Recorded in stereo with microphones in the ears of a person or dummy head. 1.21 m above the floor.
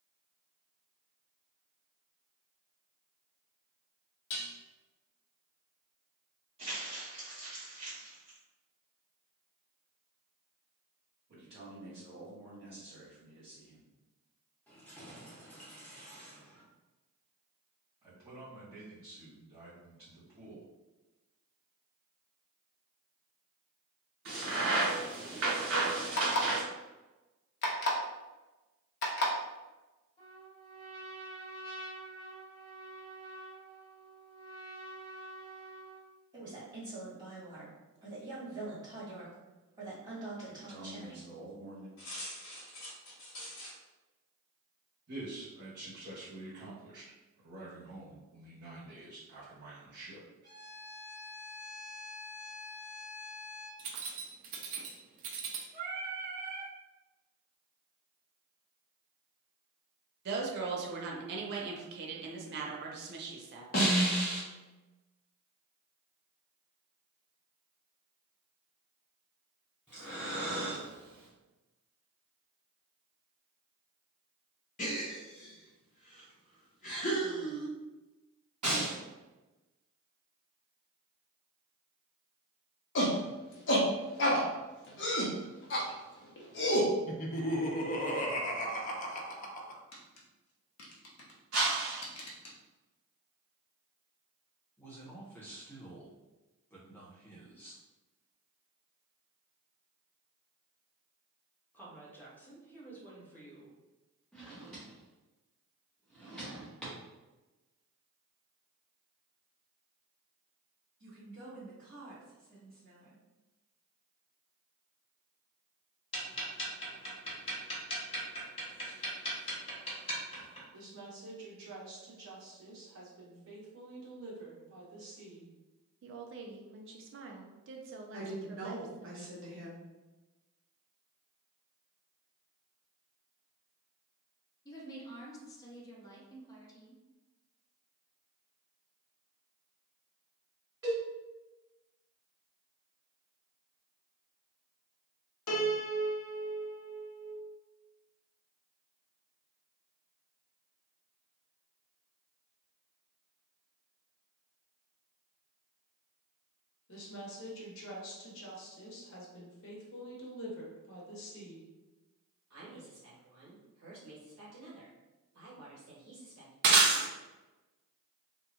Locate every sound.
4.3 s dishes clattering: 70° left (ahead or behind), 0.7 m
6.6 s crumpling: 30° right (ahead or behind), 1.3 m
11.3 s a man speaking: 30° right (ahead or behind), 1.5 m
14.7 s keys jangling: 10° left (ahead or behind), 0.8 m
18.0 s a man speaking: 20° right (ahead or behind), 1.7 m
24.2 s a crack: 65° right (ahead or behind), 1.8 m
26.2 s an alarm clock: 55° left (ahead or behind), 0.7 m
30.2 s a trumpet: 30° left (ahead or behind), 1.0 m
36.3 s a woman speaking: 25° right (ahead or behind), 1.6 m
40.5 s a man speaking: 70° right (ahead or behind), 1.2 m
42.0 s cutlery clinking: 75° left (ahead or behind), 1.2 m
45.1 s a man speaking: 55° right (ahead or behind), 1.3 m
50.4 s a violin: 55° right (ahead or behind), 1.4 m
53.8 s keys jangling: 65° right (ahead or behind), 0.6 m
55.7 s singing: 45° right (ahead or behind), 1.3 m
60.2 s a woman speaking: 55° right (ahead or behind), 0.8 m
63.7 s a snare drum: 45° left (ahead or behind), 0.7 m
69.9 s breathing: 5° left (ahead or behind), 1.3 m
74.8 s a gasp: 40° left (ahead or behind), 0.8 m
78.6 s a gunshot: 35° right (ahead or behind), 1.6 m
83.0 s a shout: 55° left (ahead or behind), 0.7 m
87.1 s laughter: 40° left (ahead or behind), 0.6 m
89.9 s tapping: 70° left (ahead or behind), 0.7 m
91.5 s a whoosh: 80° right, 1.2 m
94.8 s a man speaking: 10° left (ahead or behind), 0.9 m
101.7 s a woman speaking: 10° left (ahead or behind), 0.9 m
104.3 s a drawer: 5° left (ahead or behind), 0.6 m
111.0 s a woman speaking: 45° right (ahead or behind), 1.6 m
116.1 s ticking: 30° left (ahead or behind), 1.0 m
120.7 s a woman speaking: 70° right (ahead or behind), 1.1 m
126.0 s a woman speaking: 55° right (ahead or behind), 0.5 m
128.1 s a woman speaking: 65° right (ahead or behind), 1.1 m
134.7 s a woman speaking: 15° left (ahead or behind), 0.7 m
140.8 s a cowbell: 15° right (ahead or behind), 1.7 m
145.5 s a piano: 80° left, 0.7 m
156.9 s a woman speaking: 65° left (ahead or behind), 0.9 m
162.5 s a woman speaking: 75° right (ahead or behind), 1.4 m
166.6 s breaking glass: 60° right (ahead or behind), 0.6 m